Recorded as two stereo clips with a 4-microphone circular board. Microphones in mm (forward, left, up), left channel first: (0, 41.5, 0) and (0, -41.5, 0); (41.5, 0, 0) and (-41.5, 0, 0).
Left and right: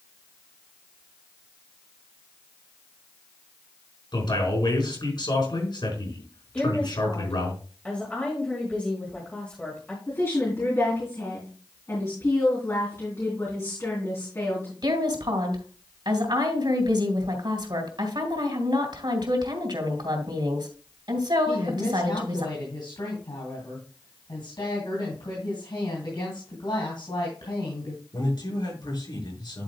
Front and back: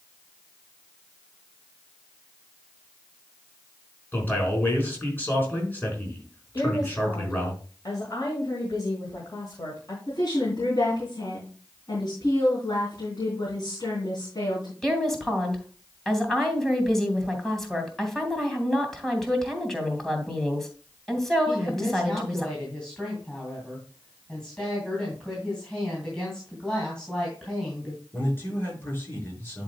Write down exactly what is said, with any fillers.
Don't I always speak softly? Said he, During turning this sharply time, round. as I am very busy with my classwork, I... The fisherman threw back his head, and his peal of laughter did what his sternness failed to do. Dear Miss Pond, as I am very busy with my classwork, I find that I have not time to attend the German club meetings, and so I have decided to resign. He miscalculated his strength, however, and staggered and put his hand against the glass like pain. When the two had proceeded some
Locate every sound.
4.1 s a man speaking: 65° left, 4.5 m
6.5 s a woman speaking: 20° left, 2 m
10.1 s a woman speaking: 35° left, 3.5 m
14.8 s a woman speaking: 85° right, 2.5 m
21.5 s a woman speaking: 80° left, 3 m
28.1 s a man speaking: 65° left, 5 m